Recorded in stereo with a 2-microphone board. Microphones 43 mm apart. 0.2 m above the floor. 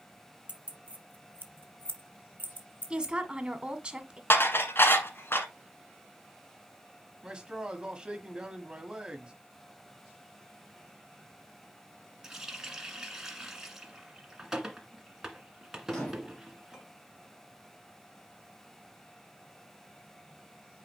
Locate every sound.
0.5 s keys jangling: 25° right (ahead or behind), 1.7 m
2.9 s a woman speaking: 20° right (ahead or behind), 1.3 m
4.3 s dishes clattering: 60° left (ahead or behind), 1.3 m
7.2 s a man speaking: 20° right (ahead or behind), 1.2 m
12.2 s a running tap: 10° right (ahead or behind), 1.4 m
15.9 s a microwave: 10° left (ahead or behind), 4 m